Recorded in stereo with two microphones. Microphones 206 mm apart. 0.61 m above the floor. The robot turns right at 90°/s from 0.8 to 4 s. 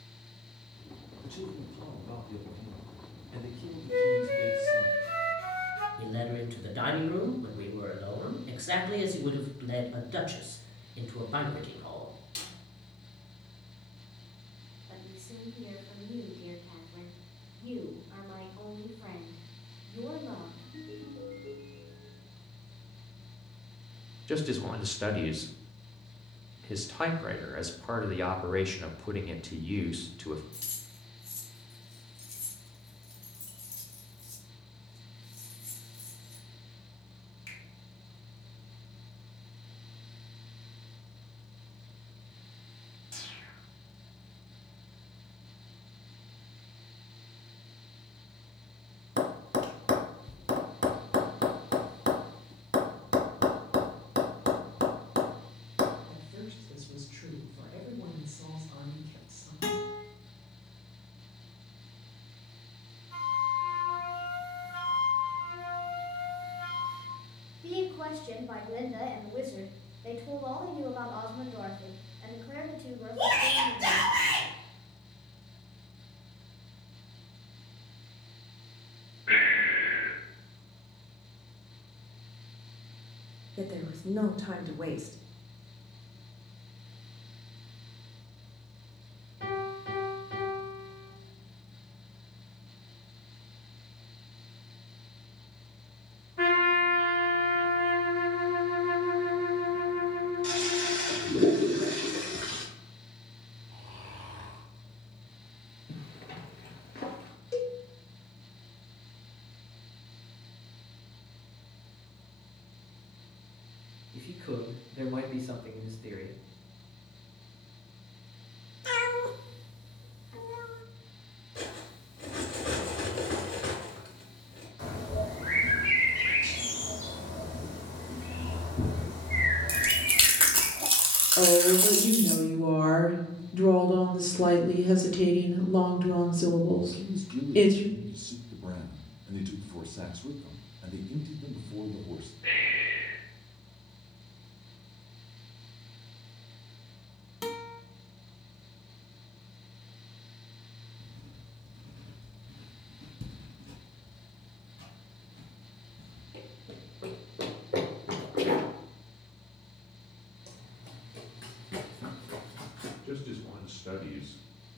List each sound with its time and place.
1.2 s a man speaking: 25° left, 2 m; by 4.9 s 85° right, 2 m
3.9 s a flute: 60° right (ahead or behind), 0.7 m; by 5.9 s 50° right (ahead or behind), 0.7 m
6.0 s a man speaking: 60° right (ahead or behind), 1.2 m
12.3 s a snare drum: 35° left (ahead or behind), 1.6 m
14.9 s a woman speaking: 15° right (ahead or behind), 1.7 m
20.6 s a ringtone: 45° right (ahead or behind), 2 m
24.3 s a man speaking: centre (ahead or behind), 0.7 m
30.5 s keys jangling: 35° right (ahead or behind), 1.8 m
37.5 s a finger snap: 70° left (ahead or behind), 1.5 m
43.1 s a whoosh: 5° left (ahead or behind), 0.7 m
49.2 s tapping: 60° right (ahead or behind), 0.8 m
56.1 s a woman speaking: 50° right (ahead or behind), 1.8 m
59.6 s a guitar: 70° left (ahead or behind), 1.4 m
63.1 s a flute: 65° left (ahead or behind), 1.1 m
67.6 s a woman speaking: 10° right (ahead or behind), 1.4 m
73.2 s a shout: 20° right (ahead or behind), 1.5 m
79.3 s breathing: 65° left (ahead or behind), 1.2 m
83.6 s a woman speaking: 15° right (ahead or behind), 0.7 m
89.4 s a piano: 65° right (ahead or behind), 1.8 m
96.4 s a trumpet: 55° left (ahead or behind), 0.9 m
100.4 s a toilet flushing: 65° right (ahead or behind), 1.6 m
103.7 s snoring: 40° right (ahead or behind), 1.7 m
105.9 s a zipper: 50° left (ahead or behind), 1.0 m
107.5 s a cowbell: 15° left (ahead or behind), 0.6 m
114.1 s a man speaking: 45° right (ahead or behind), 1.2 m
118.8 s a cat meowing: 65° left (ahead or behind), 0.5 m
121.5 s cutlery clinking: 75° left (ahead or behind), 1.4 m
124.8 s a bird: 75° left (ahead or behind), 1.7 m
129.7 s chewing: 25° right (ahead or behind), 0.7 m
131.4 s a woman speaking: 40° left (ahead or behind), 1.0 m
136.8 s a man speaking: 20° right (ahead or behind), 0.7 m
142.4 s breathing: 15° left (ahead or behind), 1.3 m
147.4 s a guitar: centre (ahead or behind), 0.5 m
151.0 s writing: 75° right (ahead or behind), 1.2 m
156.3 s running footsteps: 60° right (ahead or behind), 1.2 m; by 158.7 s 55° right (ahead or behind), 2.5 m
160.5 s running footsteps: 55° right (ahead or behind), 1.0 m; by 162.9 s 75° right (ahead or behind), 3 m
163.0 s a man speaking: 35° right (ahead or behind), 1.4 m